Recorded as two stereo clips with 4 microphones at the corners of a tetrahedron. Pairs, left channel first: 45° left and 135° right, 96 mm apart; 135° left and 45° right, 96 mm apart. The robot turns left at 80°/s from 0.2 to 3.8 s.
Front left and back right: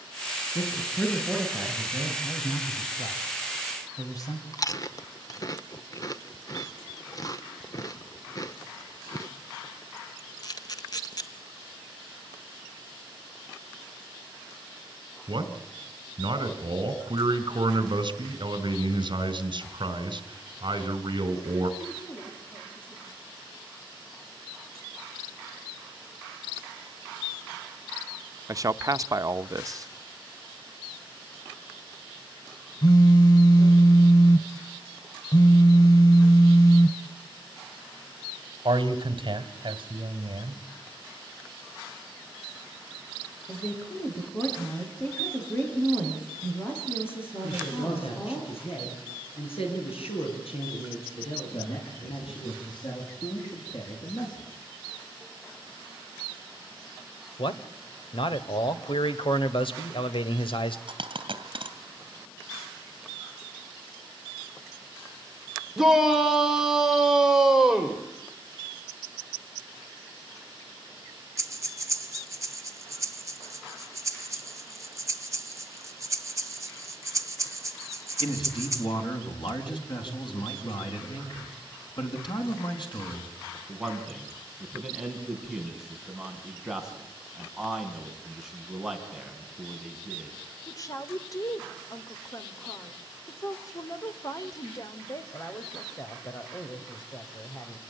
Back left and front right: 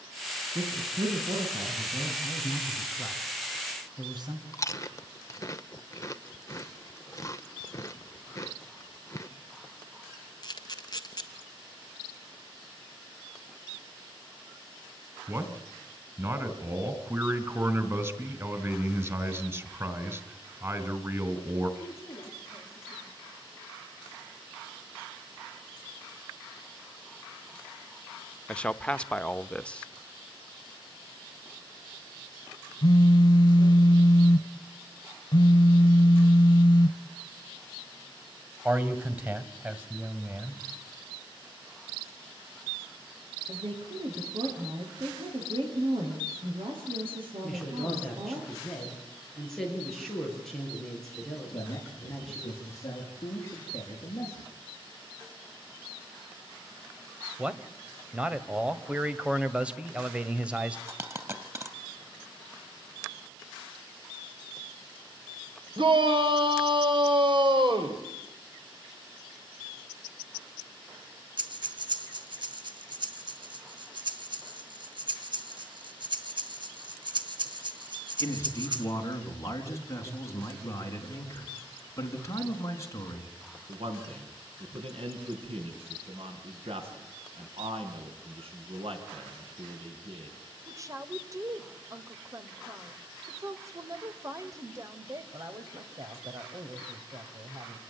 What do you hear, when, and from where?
0.6 s a man speaking: 10° left, 4.5 m; by 2.1 s 120° right, 4.5 m
2.2 s a man speaking: 120° left, 4 m; by 4.4 s 5° right, 4 m
4.5 s chewing: 85° left, 1.0 m
10.4 s a camera shutter: 90° left, 1.7 m
15.3 s a man speaking: 105° right, 3.5 m
21.8 s a woman speaking: 75° left, 9.5 m
28.5 s a man speaking: 155° right, 0.8 m
32.8 s a phone buzzing: 90° left, 0.5 m
38.6 s a man speaking: 110° right, 2.5 m
43.5 s a woman speaking: 20° right, 7.5 m
47.4 s a woman speaking: 50° left, 9 m
51.5 s a man speaking: 75° left, 6.5 m
57.4 s a man speaking: 30° left, 1.8 m
60.9 s a dropped coin: 105° right, 2.5 m
65.8 s a shout: 50° right, 2 m
71.4 s breathing: 80° right, 1.6 m
78.2 s a man speaking: 75° left, 5 m
83.7 s a man speaking: 50° right, 4 m
90.7 s a woman speaking: 5° left, 2.0 m
95.3 s a woman speaking: 10° right, 3 m